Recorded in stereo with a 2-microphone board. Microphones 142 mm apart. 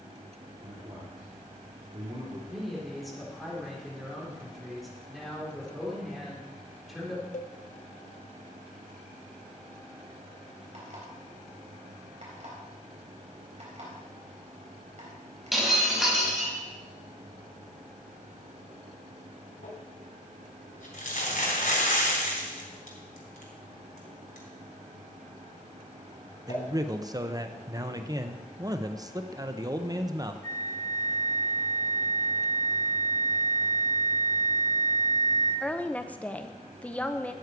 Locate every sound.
0.6 s a man speaking: 40° right (ahead or behind), 2.5 m
2.5 s a man speaking: centre (ahead or behind), 4 m
7.3 s a cowbell: 60° left (ahead or behind), 0.8 m
10.7 s an alarm clock: 55° right (ahead or behind), 4 m
15.5 s breaking glass: centre (ahead or behind), 4 m
19.6 s crumpling: 80° left, 3.5 m
26.5 s a man speaking: 25° right (ahead or behind), 0.7 m
30.4 s a flute: 80° right, 5.5 m
35.6 s a woman speaking: 10° left (ahead or behind), 0.7 m